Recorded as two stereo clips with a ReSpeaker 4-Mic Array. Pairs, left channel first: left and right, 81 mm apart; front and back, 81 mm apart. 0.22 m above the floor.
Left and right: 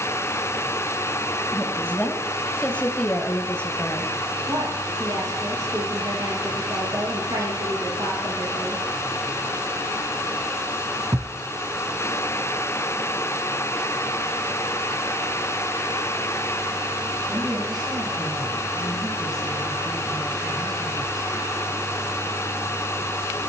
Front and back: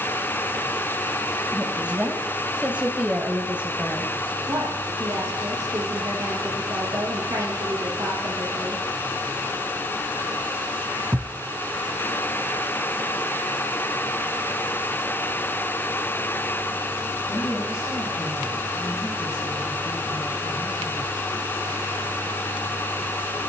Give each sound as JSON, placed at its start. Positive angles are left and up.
{"t": 1.5, "sound": "a woman speaking", "azimuth_deg": 135, "distance_m": 1.0}
{"t": 4.5, "sound": "a woman speaking", "azimuth_deg": -130, "distance_m": 5.5}
{"t": 11.1, "sound": "a thud", "azimuth_deg": -120, "distance_m": 0.5}
{"t": 17.3, "sound": "a woman speaking", "azimuth_deg": -55, "distance_m": 7.0}